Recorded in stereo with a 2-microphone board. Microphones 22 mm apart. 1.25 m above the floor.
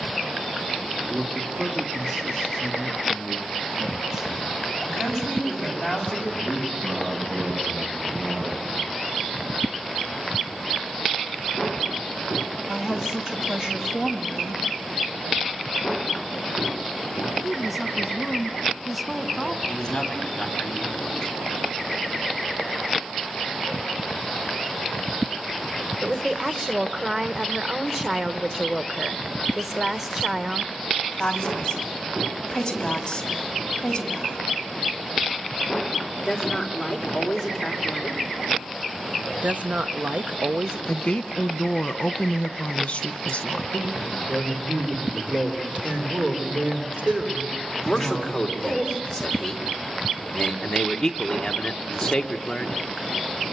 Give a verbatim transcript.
Lo che cosa ci Ganz wenig Verlauf. I have such a pleasure forming them. He's up his room. His whole property. There's nothing. It was the actual crying of her own child which awoke her. This last child. God is listening. Pray to God, sir. Pray to God. Does not like always attract like? Does not like always. A gate or door opening upon the street was locked. Commercial code both, said he, and they, and they were equally evident in sacred learning.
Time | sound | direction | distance
1.1 | a man speaking | 15° right (ahead or behind) | 2.5 m
4.8 | a woman speaking | 10° right (ahead or behind) | 9.5 m
6.3 | a man speaking | 75° right (ahead or behind) | 9 m
12.7 | a woman speaking | 20° right (ahead or behind) | 2.5 m
17.4 | a woman speaking | centre (ahead or behind) | 1.2 m
19.7 | a man speaking | 20° left (ahead or behind) | 4.5 m
26.0 | a woman speaking | 15° right (ahead or behind) | 1.0 m
31.2 | a woman speaking | 20° left (ahead or behind) | 3.5 m
36.2 | a woman speaking | 10° right (ahead or behind) | 4 m
39.4 | a woman speaking | 75° right (ahead or behind) | 0.7 m
40.9 | a woman speaking | 55° left (ahead or behind) | 1.0 m
43.7 | a man speaking | 60° right (ahead or behind) | 4 m
47.8 | a man speaking | 5° left (ahead or behind) | 3 m
50.6 | a man speaking | 15° left (ahead or behind) | 1.1 m